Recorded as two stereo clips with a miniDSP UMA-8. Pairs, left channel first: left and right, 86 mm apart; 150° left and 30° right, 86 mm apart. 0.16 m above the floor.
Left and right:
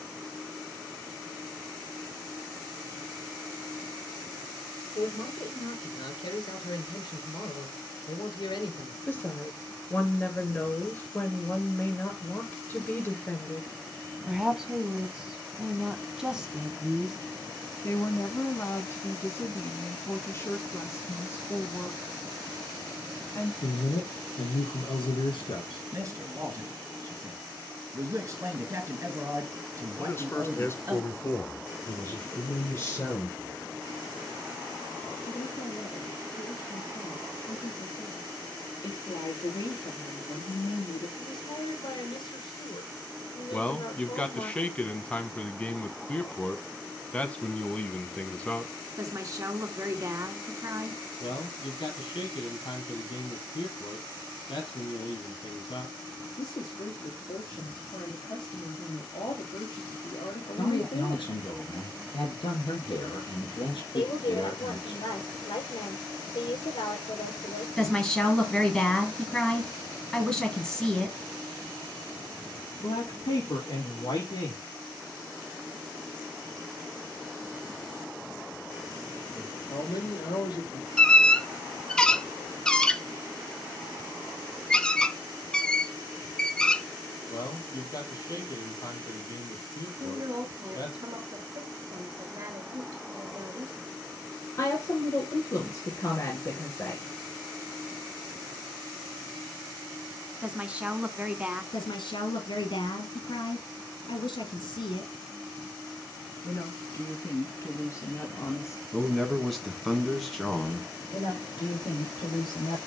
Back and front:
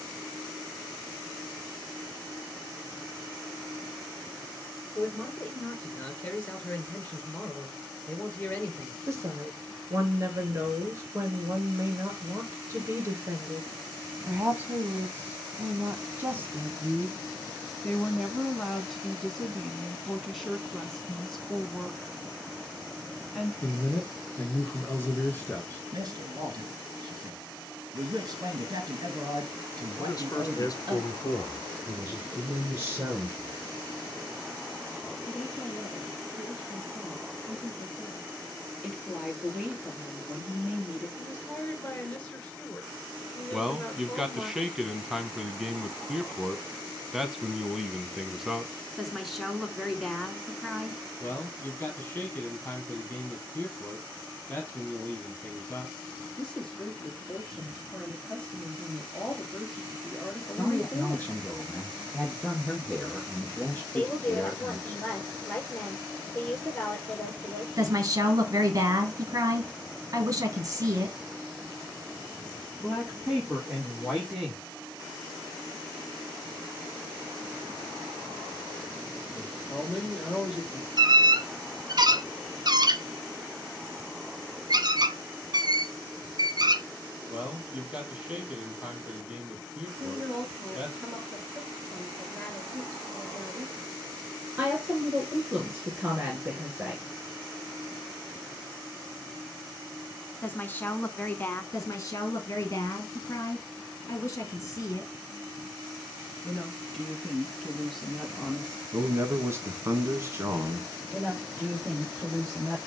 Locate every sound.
5.0 s a man speaking: 80° left, 3 m
9.1 s a woman speaking: 25° left, 2.5 m
14.3 s a woman speaking: 20° right, 1.3 m
17.8 s a woman speaking: 65° left, 1.7 m
23.6 s a man speaking: 80° left, 6 m
25.9 s a man speaking: 50° right, 2.5 m
30.0 s a man speaking: 135° left, 1.4 m
31.9 s a man speaking: 40° left, 3 m
35.3 s a woman speaking: 55° left, 4 m
38.8 s a woman speaking: 60° left, 4 m
41.2 s a woman speaking: 80° left, 3.5 m
43.5 s a man speaking: 50° left, 1.3 m
49.0 s a woman speaking: 120° right, 2 m
51.2 s a man speaking: 80° left, 4.5 m
56.4 s a woman speaking: 70° left, 3 m
60.6 s a man speaking: 80° left, 7 m
63.9 s a woman speaking: 75° left, 3.5 m
67.8 s a woman speaking: 10° left, 2.5 m
72.8 s a man speaking: 55° left, 7.5 m
79.3 s a man speaking: 60° left, 5.5 m
81.0 s a squeak: 10° left, 0.6 m
87.3 s a man speaking: 45° left, 4.5 m
90.0 s a woman speaking: 130° right, 2.5 m
94.6 s a woman speaking: 40° left, 3.5 m
100.4 s a woman speaking: 155° right, 1.4 m
101.7 s a woman speaking: 95° left, 2.5 m
106.4 s a woman speaking: 70° left, 1.8 m
108.9 s a man speaking: straight ahead, 1.7 m
111.1 s a woman speaking: 65° left, 8 m